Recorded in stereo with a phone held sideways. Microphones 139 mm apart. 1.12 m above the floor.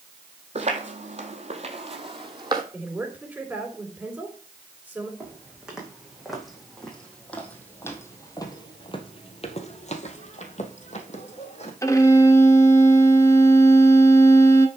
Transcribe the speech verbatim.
You can work the drip out with pencil. So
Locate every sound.
0.6 s footsteps: 50° right (ahead or behind), 2 m; by 2.6 s 30° right (ahead or behind), 2 m
2.7 s a woman speaking: 10° right (ahead or behind), 3.5 m
5.2 s footsteps: 10° right (ahead or behind), 4 m; by 11.7 s 55° left (ahead or behind), 3 m
11.8 s a violin: 20° left (ahead or behind), 0.9 m